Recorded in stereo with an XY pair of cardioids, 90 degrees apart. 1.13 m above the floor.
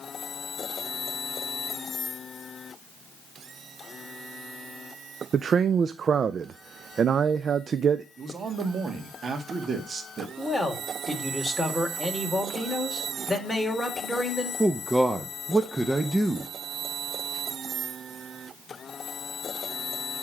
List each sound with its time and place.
5.3 s a man speaking: 50° right, 0.5 m
8.2 s a man speaking: 45° right, 1.9 m
10.4 s a man speaking: 5° left, 3 m
14.6 s a man speaking: 15° right, 0.9 m